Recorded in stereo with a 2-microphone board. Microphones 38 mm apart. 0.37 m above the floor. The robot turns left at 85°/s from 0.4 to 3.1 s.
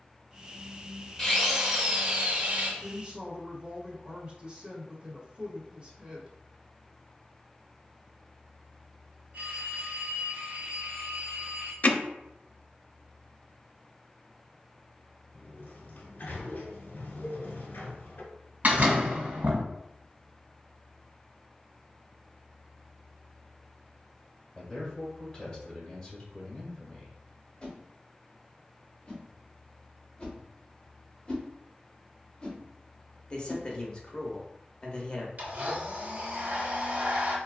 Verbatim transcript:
Then he saw the revolving arms descend within a foot of his head. And therefore protested against his putting infamy. They said that he was cruel, and that he had a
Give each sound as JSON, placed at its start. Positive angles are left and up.
{"t": 1.2, "sound": "a drill", "azimuth_deg": 30, "distance_m": 1.0}
{"t": 2.8, "sound": "a woman speaking", "side_deg": -15, "distance_m": 1.2}
{"t": 9.3, "sound": "a phone ringing", "side_deg": -40, "distance_m": 1.3}
{"t": 11.8, "sound": "hammering", "side_deg": 45, "distance_m": 0.5}
{"t": 15.3, "sound": "a sliding door", "side_deg": 55, "distance_m": 0.9}
{"t": 17.2, "sound": "a cowbell", "side_deg": -10, "distance_m": 1.2}
{"t": 18.6, "sound": "a door slam", "side_deg": -45, "distance_m": 1.7}
{"t": 24.6, "sound": "a man speaking", "side_deg": 20, "distance_m": 1.5}
{"t": 27.6, "sound": "a whoosh", "side_deg": 25, "distance_m": 1.3}
{"t": 33.3, "sound": "a man speaking", "side_deg": 25, "distance_m": 0.9}
{"t": 35.4, "sound": "a blender", "side_deg": -45, "distance_m": 1.0}